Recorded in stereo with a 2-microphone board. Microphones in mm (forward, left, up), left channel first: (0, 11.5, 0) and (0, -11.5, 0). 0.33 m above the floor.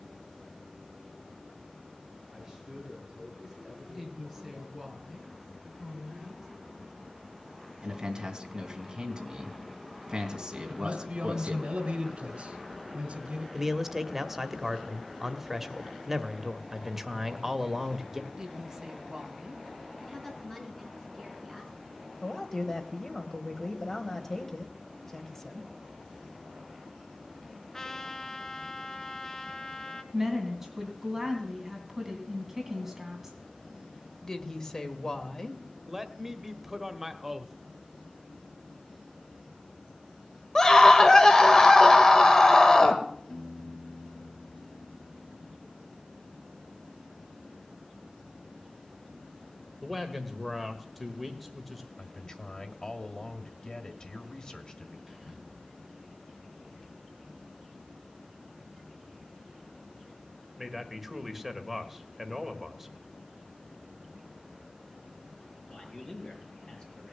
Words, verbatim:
will say why. And a fantastic notion came to me. Fantasy, it was. Must be on some elevated place. The meal is taken outside the guard room, on the threshold, never indoor. I've been trying all along to get... Did you say why? How about the money that scare ya? Oh, I'll do that for you, Uncle Wiggily, but I'll not take it, Jackie said. Metternich would gladly have put it in kicking straps. Did he say why? Let me be put on my oath. The wagons were out two weeks, which is I've been trying all along to get it to your research division. May that be truly said of us, and all of us. Why do you linger?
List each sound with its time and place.
2.3 s a man speaking: centre (ahead or behind), 4 m
3.9 s a woman speaking: centre (ahead or behind), 4.5 m
7.8 s a man speaking: 35° right (ahead or behind), 2.5 m
10.7 s a man speaking: 65° right (ahead or behind), 2 m
13.5 s a man speaking: 15° right (ahead or behind), 1.0 m
16.7 s a man speaking: 15° right (ahead or behind), 1.2 m
18.3 s a woman speaking: 20° right (ahead or behind), 3 m
20.0 s a woman speaking: 15° left (ahead or behind), 4 m
22.2 s a man speaking: 20° left (ahead or behind), 1.6 m
27.7 s a trumpet: 25° left (ahead or behind), 1.1 m
30.1 s a woman speaking: 15° right (ahead or behind), 2.5 m
34.2 s a woman speaking: 25° left (ahead or behind), 1.3 m
35.9 s a man speaking: 15° right (ahead or behind), 0.9 m
40.5 s a scream: 25° left (ahead or behind), 1.1 m
43.3 s a piano: 45° left (ahead or behind), 3 m
49.8 s a man speaking: centre (ahead or behind), 1.3 m
52.0 s a man speaking: 40° left (ahead or behind), 1.7 m
55.1 s whispering: 5° left (ahead or behind), 5.5 m
60.6 s a man speaking: 10° right (ahead or behind), 1.4 m
65.7 s a man speaking: 40° left (ahead or behind), 5 m